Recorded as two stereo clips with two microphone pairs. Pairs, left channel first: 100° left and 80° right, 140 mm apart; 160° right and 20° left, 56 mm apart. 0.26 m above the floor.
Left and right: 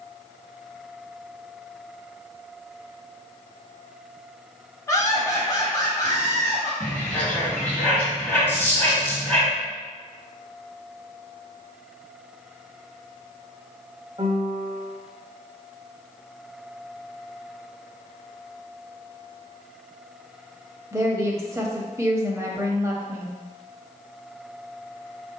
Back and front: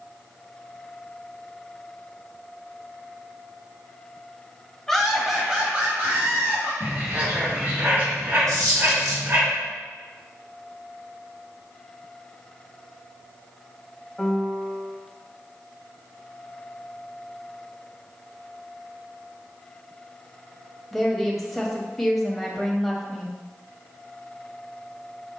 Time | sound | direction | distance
4.9 | laughter | 125° left | 1.5 m
6.8 | a bird | 25° left | 1.8 m
8.5 | a dropped coin | 25° left | 1.8 m
14.2 | a piano | 90° right | 0.7 m
20.9 | a woman speaking | 80° right | 1.0 m